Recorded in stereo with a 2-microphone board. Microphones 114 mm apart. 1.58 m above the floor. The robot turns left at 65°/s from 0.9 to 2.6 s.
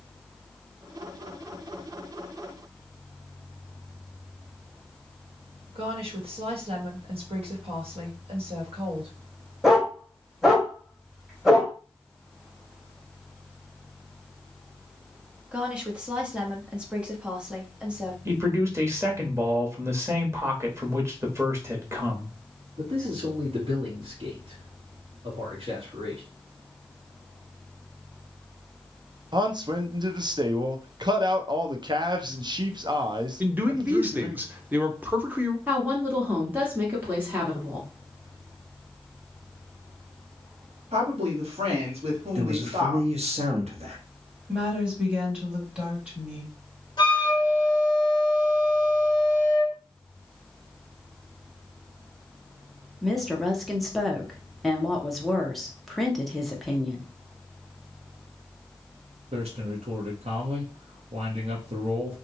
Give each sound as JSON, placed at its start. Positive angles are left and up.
{"t": 5.8, "sound": "a woman speaking", "side_deg": -65, "distance_m": 1.4}
{"t": 9.6, "sound": "a dog barking", "side_deg": 0, "distance_m": 1.0}
{"t": 15.5, "sound": "a woman speaking", "side_deg": -10, "distance_m": 0.9}
{"t": 18.2, "sound": "a man speaking", "side_deg": -25, "distance_m": 0.8}
{"t": 22.8, "sound": "a man speaking", "side_deg": -75, "distance_m": 1.2}
{"t": 29.3, "sound": "a man speaking", "side_deg": -45, "distance_m": 0.5}
{"t": 33.4, "sound": "a man speaking", "side_deg": -15, "distance_m": 0.6}
{"t": 35.7, "sound": "a woman speaking", "side_deg": -20, "distance_m": 1.4}
{"t": 40.9, "sound": "a woman speaking", "side_deg": -70, "distance_m": 1.3}
{"t": 42.4, "sound": "a man speaking", "side_deg": -80, "distance_m": 0.9}
{"t": 44.5, "sound": "a woman speaking", "side_deg": -10, "distance_m": 1.7}
{"t": 47.0, "sound": "a flute", "side_deg": 40, "distance_m": 1.3}
{"t": 53.0, "sound": "a woman speaking", "side_deg": 0, "distance_m": 0.8}
{"t": 59.3, "sound": "a man speaking", "side_deg": -80, "distance_m": 0.8}